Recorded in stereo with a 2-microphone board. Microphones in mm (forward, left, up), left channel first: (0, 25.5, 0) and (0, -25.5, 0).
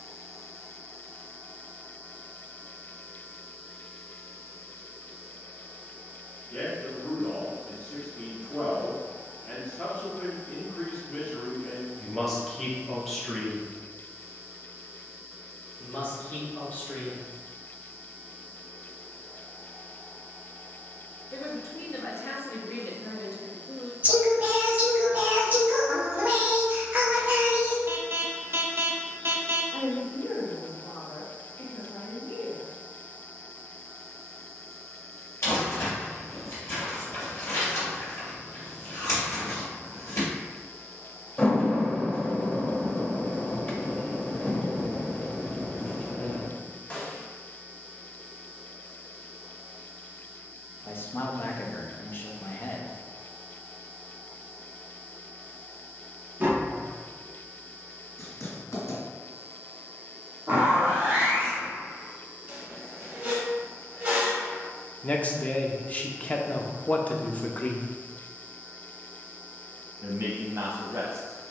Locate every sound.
6.5 s a man speaking: 35° left (ahead or behind), 1.7 m
12.0 s a man speaking: centre (ahead or behind), 0.9 m
15.8 s a man speaking: 30° left (ahead or behind), 1.1 m
21.3 s a woman speaking: 60° left (ahead or behind), 1.2 m
24.0 s singing: 30° right (ahead or behind), 1.0 m
27.9 s an alarm: 55° right (ahead or behind), 1.0 m
29.7 s a woman speaking: 60° left (ahead or behind), 1.1 m
35.4 s crumpling: 65° left (ahead or behind), 1.9 m
41.4 s a door slam: 25° left (ahead or behind), 0.7 m
46.9 s a snare drum: 20° left (ahead or behind), 1.0 m
50.8 s a man speaking: 40° left (ahead or behind), 0.6 m
56.4 s tapping: 40° right (ahead or behind), 0.9 m
58.2 s writing: 75° left (ahead or behind), 1.8 m
60.5 s a zipper: 40° right (ahead or behind), 1.6 m
62.5 s a squeak: 25° right (ahead or behind), 1.4 m
65.0 s a man speaking: 25° left (ahead or behind), 0.5 m
70.0 s a man speaking: 60° right (ahead or behind), 1.1 m